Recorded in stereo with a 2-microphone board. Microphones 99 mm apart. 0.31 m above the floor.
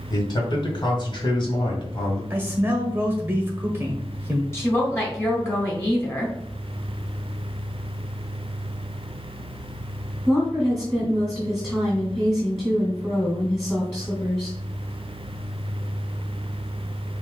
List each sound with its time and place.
0.1 s a man speaking: 40° left (ahead or behind), 1.6 m; by 2.2 s 55° left (ahead or behind), 2.0 m
2.3 s a man speaking: 20° right (ahead or behind), 0.9 m
4.5 s a woman speaking: 25° left (ahead or behind), 2 m
10.3 s a woman speaking: 15° left (ahead or behind), 2 m